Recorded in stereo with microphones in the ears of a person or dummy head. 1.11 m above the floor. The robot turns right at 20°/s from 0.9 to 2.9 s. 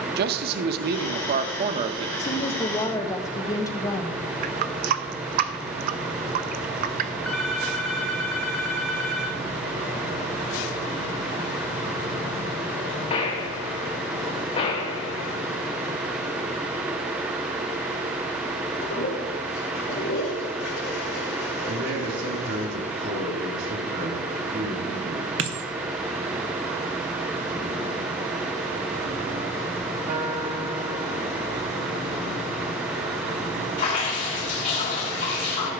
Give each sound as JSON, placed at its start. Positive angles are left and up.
{"t": 0.2, "sound": "a man speaking", "side_deg": -55, "distance_m": 0.7}
{"t": 2.2, "sound": "a woman speaking", "side_deg": 35, "distance_m": 1.1}
{"t": 4.4, "sound": "a running tap", "side_deg": -50, "distance_m": 0.6}
{"t": 7.2, "sound": "a phone ringing", "side_deg": 5, "distance_m": 1.1}
{"t": 13.1, "sound": "a gunshot", "side_deg": 35, "distance_m": 2.0}
{"t": 18.8, "sound": "a toilet flushing", "side_deg": 55, "distance_m": 2.0}
{"t": 21.7, "sound": "a man speaking", "side_deg": -65, "distance_m": 3.5}
{"t": 25.4, "sound": "a dropped coin", "side_deg": -35, "distance_m": 0.6}
{"t": 30.1, "sound": "a guitar", "side_deg": -40, "distance_m": 1.3}
{"t": 33.8, "sound": "dripping", "side_deg": 35, "distance_m": 3.0}